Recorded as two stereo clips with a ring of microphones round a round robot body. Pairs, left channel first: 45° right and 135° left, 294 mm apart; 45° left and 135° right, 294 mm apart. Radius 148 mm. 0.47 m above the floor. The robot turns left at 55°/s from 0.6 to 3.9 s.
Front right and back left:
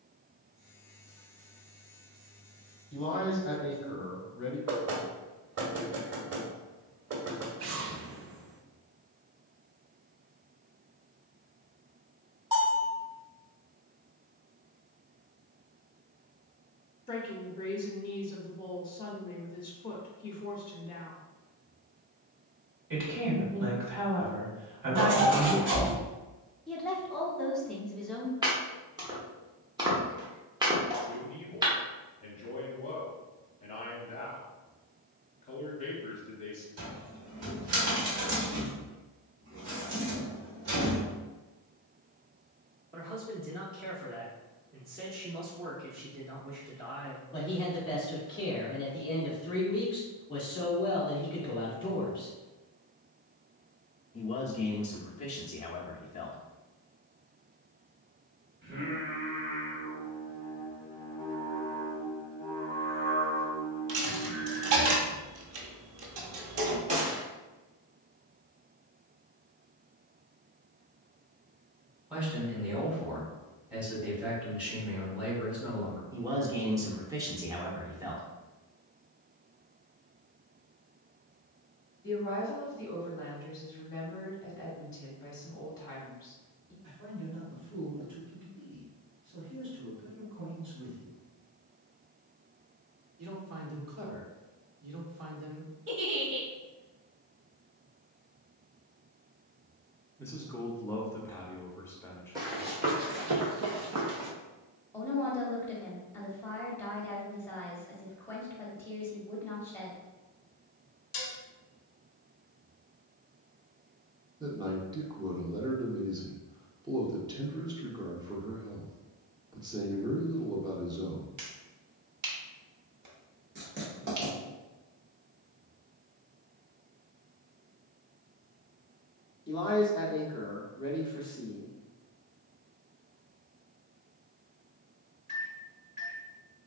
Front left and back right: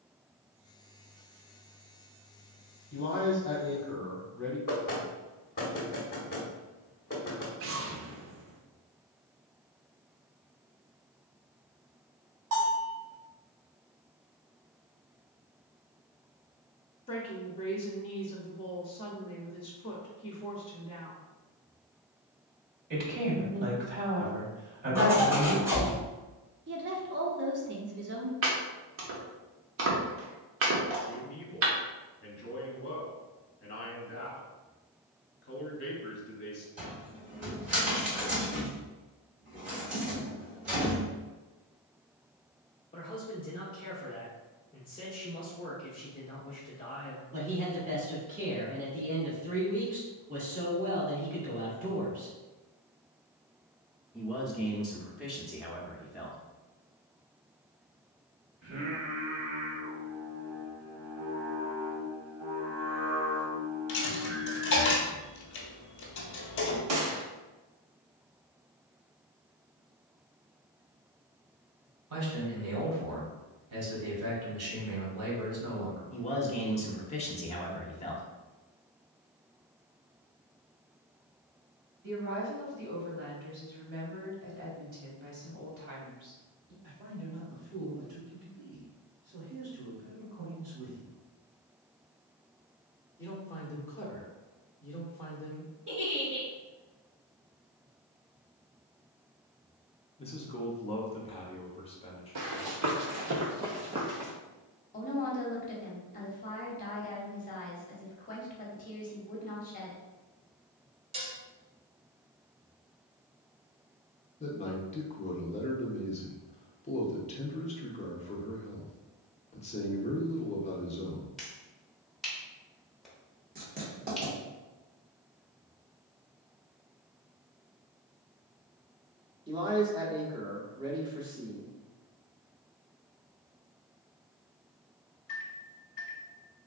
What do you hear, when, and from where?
2.9 s a man speaking: 15° left, 1.2 m; by 4.6 s 40° right, 1.2 m
4.7 s knocking: 95° left, 1.4 m
7.6 s an explosion: straight behind, 0.5 m
12.5 s a bell: 155° right, 1.5 m
17.1 s a woman speaking: 5° left, 0.8 m
22.9 s a woman speaking: 175° left, 1.8 m
24.9 s a zipper: 150° left, 1.0 m
26.7 s a woman speaking: 130° right, 0.8 m
28.4 s chopping: 155° right, 0.9 m
31.1 s a man speaking: 10° left, 0.9 m
36.8 s a cupboard door: 165° left, 2.0 m
42.9 s a man speaking: 105° left, 1.0 m
47.3 s a man speaking: 105° right, 1.5 m
54.1 s a man speaking: 50° right, 0.7 m
58.6 s singing: 175° left, 2.0 m
63.9 s a dropped coin: 90° left, 0.9 m
66.9 s a gunshot: 160° right, 1.2 m
72.1 s a man speaking: 140° right, 1.6 m
76.1 s a man speaking: 70° left, 0.8 m
82.0 s a woman speaking: 115° right, 1.3 m
86.8 s a man speaking: 165° left, 1.7 m
93.2 s a man speaking: 125° left, 1.3 m
95.9 s a giggle: 155° left, 1.2 m
100.2 s a man speaking: 20° left, 0.7 m
102.3 s running footsteps: 145° right, 1.2 m; by 104.3 s 145° left, 1.2 m
104.9 s a woman speaking: 30° left, 0.9 m
111.1 s dishes clattering: 70° right, 0.8 m
114.4 s a man speaking: 75° left, 0.7 m
121.4 s a finger snap: 135° left, 1.0 m
123.5 s writing: 175° left, 1.3 m
129.5 s a man speaking: 90° right, 0.8 m
135.3 s a microwave: 75° left, 1.0 m